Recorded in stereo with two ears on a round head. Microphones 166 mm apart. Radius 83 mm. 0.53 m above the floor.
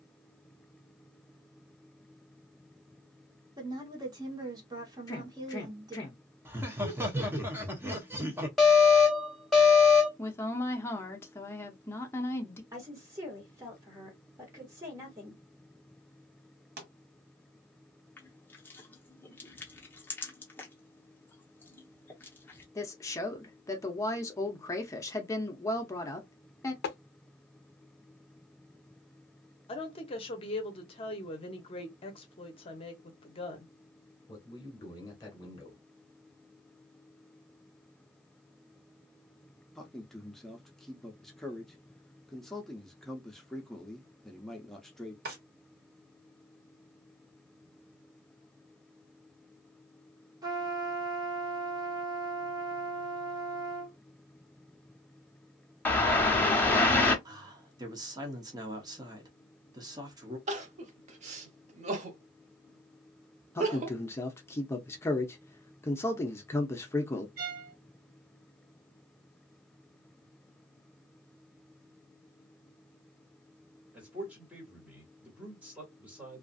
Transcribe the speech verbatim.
But not with the timbers brought from trim, Mount Helion. Trim, trim. With all my heart, though I have not an idea. I sincerely felt for her, but could say nothing. This showed that the wise old crayfish had been well brought up. And I don't think I shall be able to tell you of any great exploits I make with the gun. What were you doing at that window? Talking to himself to keep up his courage, consulting his compass frequently that he might not stray. There was silence now outside. The soft roar. No. Talking to himself to keep up his courage, consulting his compass frequently. As fortune favored me, the brute slept beside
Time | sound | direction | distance
3.6 | a woman speaking | 20° right (ahead or behind) | 1.0 m
5.1 | a man speaking | 20° left (ahead or behind) | 0.6 m
6.5 | laughter | 10° right (ahead or behind) | 0.7 m
8.6 | an alarm | centre (ahead or behind) | 0.9 m
10.2 | a woman speaking | 15° left (ahead or behind) | 0.6 m
12.7 | a woman speaking | 15° right (ahead or behind) | 1.6 m
16.8 | a pop | 60° right (ahead or behind) | 1.1 m
18.2 | crushing | 10° left (ahead or behind) | 0.8 m
22.8 | a woman speaking | 20° left (ahead or behind) | 0.6 m
26.8 | tapping | 60° left (ahead or behind) | 0.5 m
29.7 | a woman speaking | 30° left (ahead or behind) | 0.8 m
34.3 | a man speaking | 20° left (ahead or behind) | 1.1 m
39.8 | a man speaking | centre (ahead or behind) | 0.6 m
45.2 | a drawer | 55° right (ahead or behind) | 1.2 m
50.4 | a trumpet | 20° right (ahead or behind) | 1.0 m
55.9 | a bird | 10° left (ahead or behind) | 0.5 m
57.2 | a man speaking | 20° right (ahead or behind) | 0.7 m
60.5 | crying | 40° right (ahead or behind) | 0.6 m
63.5 | a man speaking | 15° left (ahead or behind) | 0.7 m
67.4 | a violin | 50° right (ahead or behind) | 1.9 m
73.9 | a man speaking | 5° right (ahead or behind) | 1.6 m